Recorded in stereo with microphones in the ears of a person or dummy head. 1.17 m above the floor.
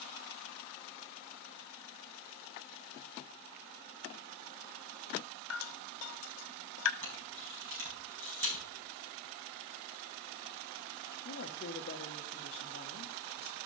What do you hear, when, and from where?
5.5 s dripping: 80° left, 0.6 m
7.0 s a camera shutter: 60° right (ahead or behind), 6.5 m
11.2 s a woman speaking: 55° left (ahead or behind), 0.9 m